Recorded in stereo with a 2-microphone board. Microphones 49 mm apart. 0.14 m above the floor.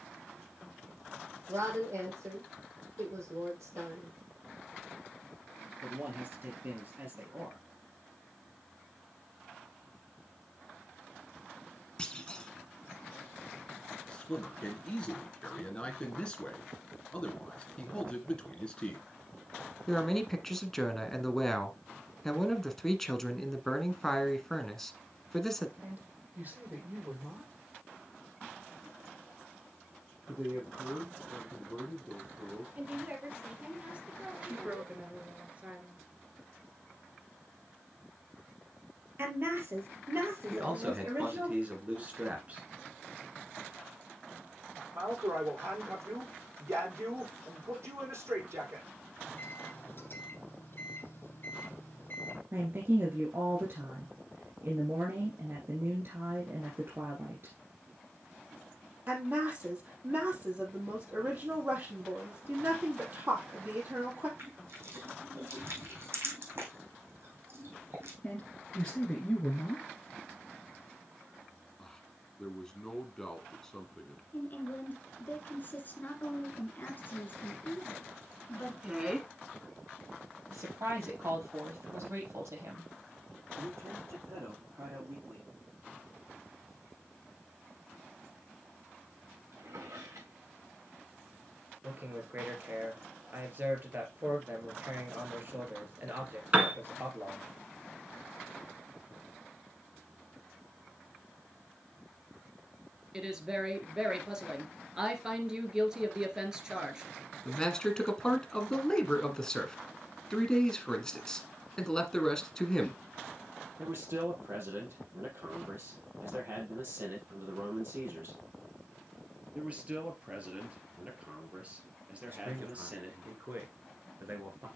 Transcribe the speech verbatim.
Robin answered, "It was Lord Stein." But one has to take things as they are. Splinter can easily carry a knife in this way. Otherwise, he holds it between his teeth. There are many pictures of Jonah and the whale, and one of the three children in the burning fiery furnace. For this, and you say that you were not? Did they approve or converted those girls? And did you ever see him ask the girl? He broke and everything outside. And masses, masses. He also had quantities of loose straps. Mount, or I will handcuff you, gag you, and put you in a straitjacket. I am thinking of you all the time, in the morning and at the noontide and at the twilight. And masses, masses of the most original Russian boys do nothing but talk of the eternal question. And you say that you were not? There was no doubt that something had... In England, there consists not only an abstinence from evil, but... Okay. The surprise it called forth was grateful to him. Lieutenant Geppetto cried out weakly. Looking with greater care, I observed that four of them were carrying on their shoulders an object that was oblong. It is very, very puzzling. I find you guilty of the offense charged. The master took a part of the labor of the serf, three days for instance, and left the rest to him. There was still a president and a congress, as there had been a senate under the Roman Caesars. There was still a president and a congress, as there had been a senate. Be quick, or they will fight.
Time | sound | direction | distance
1.5 | a woman speaking | 75° right (ahead or behind) | 4.5 m
5.8 | a man speaking | 45° right (ahead or behind) | 3.5 m
12.0 | a clunk | 20° left (ahead or behind) | 0.9 m
14.1 | a man speaking | 20° left (ahead or behind) | 2 m
19.9 | a man speaking | 5° left (ahead or behind) | 1.1 m
25.8 | a woman speaking | 40° right (ahead or behind) | 4.5 m
30.3 | a man speaking | 35° right (ahead or behind) | 3 m
32.8 | a woman speaking | 30° right (ahead or behind) | 4 m
34.4 | a woman speaking | 30° right (ahead or behind) | 2 m
39.2 | a woman speaking | 55° right (ahead or behind) | 3 m
40.5 | a man speaking | 30° right (ahead or behind) | 2 m
44.9 | a woman speaking | 70° right (ahead or behind) | 5 m
49.2 | a microwave | 50° left (ahead or behind) | 1.9 m
52.5 | a woman speaking | 50° right (ahead or behind) | 1.8 m
59.1 | a woman speaking | 40° right (ahead or behind) | 3.5 m
64.4 | crushing | 60° right (ahead or behind) | 4.5 m
68.2 | a woman speaking | 20° left (ahead or behind) | 1.8 m
71.8 | a man speaking | 10° left (ahead or behind) | 1.5 m
74.3 | a woman speaking | 40° left (ahead or behind) | 2 m
78.8 | a woman speaking | 15° right (ahead or behind) | 1.6 m
80.5 | a woman speaking | 70° right (ahead or behind) | 5 m
83.6 | a man speaking | 65° right (ahead or behind) | 5 m
89.5 | a drawer | 75° right (ahead or behind) | 5 m
91.8 | a man speaking | 45° right (ahead or behind) | 3.5 m
96.5 | a piano | 25° right (ahead or behind) | 1.7 m
103.1 | a woman speaking | 15° right (ahead or behind) | 2 m
107.5 | a man speaking | 15° left (ahead or behind) | 1.4 m
113.8 | a man speaking | 55° right (ahead or behind) | 3.5 m
119.5 | a man speaking | 25° right (ahead or behind) | 3 m
122.3 | a man speaking | 50° right (ahead or behind) | 2 m